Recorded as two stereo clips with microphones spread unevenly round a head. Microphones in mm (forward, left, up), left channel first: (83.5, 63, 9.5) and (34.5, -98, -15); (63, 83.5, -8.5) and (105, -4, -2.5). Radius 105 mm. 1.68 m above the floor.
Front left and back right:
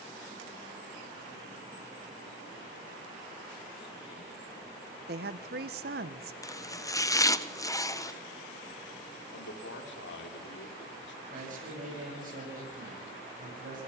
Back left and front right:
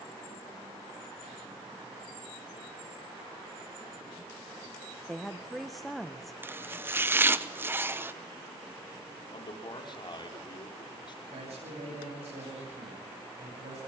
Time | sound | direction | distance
5.1 | a woman speaking | 155° right | 1.2 m
6.4 | chopping | 5° left | 1.4 m
9.3 | a man speaking | 80° left | 4.5 m
11.3 | a man speaking | 70° right | 10 m